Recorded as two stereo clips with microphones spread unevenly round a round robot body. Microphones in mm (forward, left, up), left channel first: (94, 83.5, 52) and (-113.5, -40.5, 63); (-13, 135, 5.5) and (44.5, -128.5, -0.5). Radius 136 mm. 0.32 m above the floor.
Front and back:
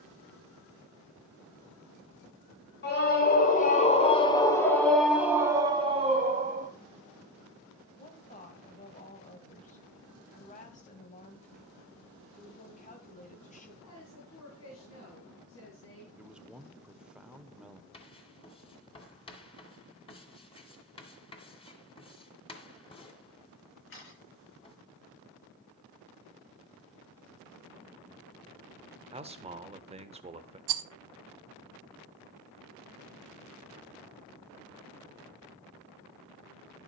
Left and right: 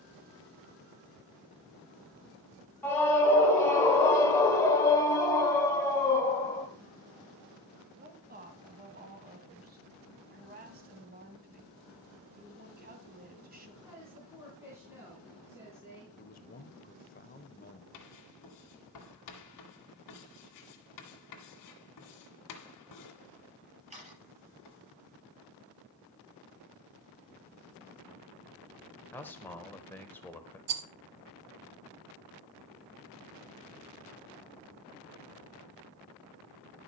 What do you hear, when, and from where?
2.8 s a scream: 20° left, 1.9 m; by 6.7 s straight behind, 1.7 m
8.0 s a woman speaking: 25° right, 2.5 m
13.8 s a woman speaking: 5° left, 3.5 m
16.2 s a man speaking: 125° left, 0.9 m
17.9 s writing: 100° left, 2 m
23.9 s a camera shutter: 10° right, 7 m
29.1 s a man speaking: straight behind, 1.1 m
30.7 s a rattle: 145° right, 0.7 m